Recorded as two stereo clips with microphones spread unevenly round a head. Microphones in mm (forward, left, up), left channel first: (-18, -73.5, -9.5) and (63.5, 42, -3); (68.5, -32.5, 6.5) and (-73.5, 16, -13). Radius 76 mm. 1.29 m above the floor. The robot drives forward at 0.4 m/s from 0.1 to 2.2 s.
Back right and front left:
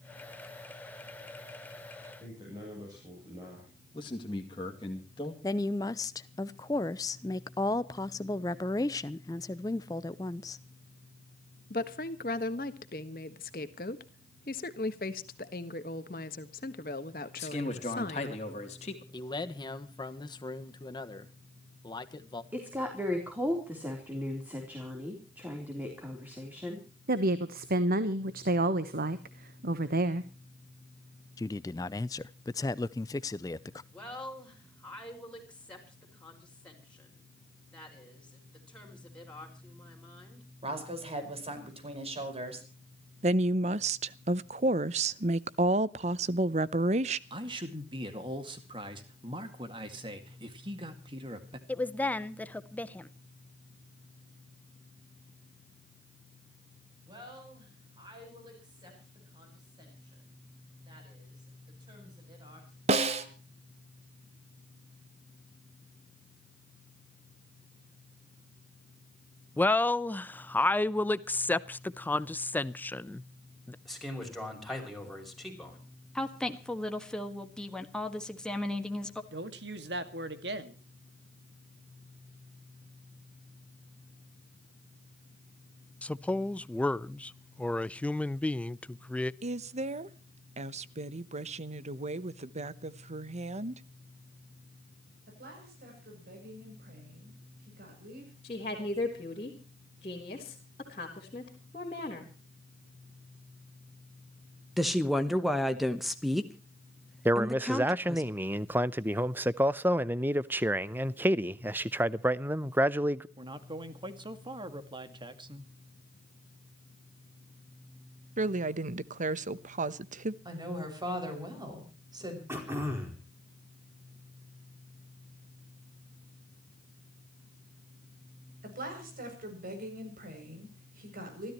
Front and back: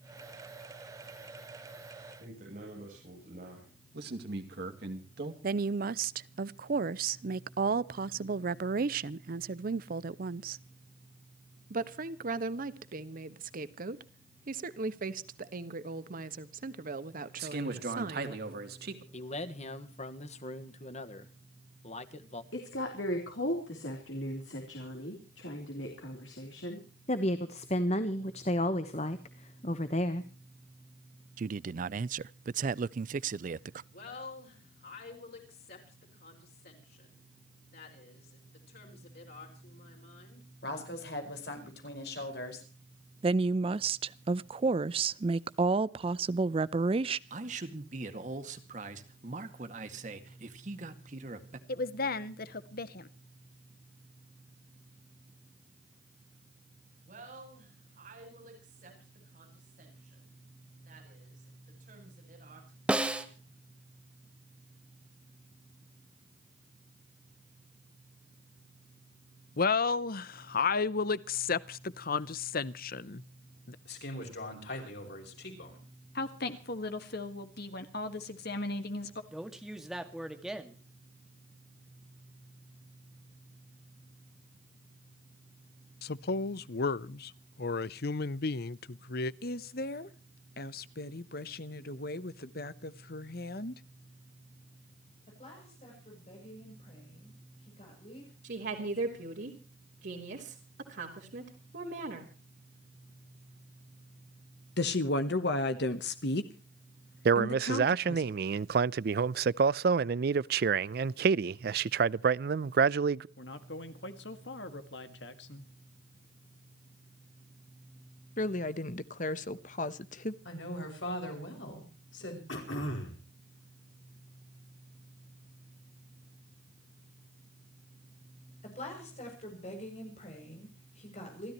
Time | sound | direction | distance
2.2 | a man speaking | 120° left | 8.5 m
3.9 | a man speaking | 175° left | 2.5 m
5.4 | a woman speaking | 170° left | 0.7 m
11.7 | a woman speaking | 165° right | 1.4 m
17.4 | a man speaking | 175° right | 3 m
19.1 | a man speaking | 65° right | 1.5 m
22.5 | a woman speaking | 25° right | 3.5 m
27.1 | a woman speaking | 35° left | 1.1 m
31.4 | a man speaking | 170° left | 0.5 m
33.9 | a woman speaking | 45° right | 5.5 m
40.6 | a woman speaking | 5° left | 5 m
43.2 | a woman speaking | 105° left | 0.6 m
47.3 | a man speaking | 115° left | 2 m
51.7 | a woman speaking | 50° right | 1.2 m
57.1 | a woman speaking | 120° left | 8.5 m
62.9 | a snare drum | 75° left | 1.4 m
69.6 | a woman speaking | 45° right | 0.7 m
73.8 | a man speaking | 35° right | 6.5 m
76.2 | a woman speaking | 40° right | 1.7 m
79.3 | a woman speaking | 75° left | 2 m
86.0 | a man speaking | 45° right | 0.6 m
89.4 | a woman speaking | 10° left | 1.0 m
95.3 | a woman speaking | 35° left | 8 m
98.4 | a woman speaking | 175° left | 3.5 m
104.8 | a woman speaking | 35° right | 1.1 m
107.2 | a man speaking | 130° left | 0.5 m
113.4 | a man speaking | 5° right | 2.0 m
118.4 | a woman speaking | 20° left | 1.0 m
120.5 | a woman speaking | 5° right | 6 m
122.5 | throat clearing | 20° right | 4.5 m
128.6 | a woman speaking | 30° left | 7.5 m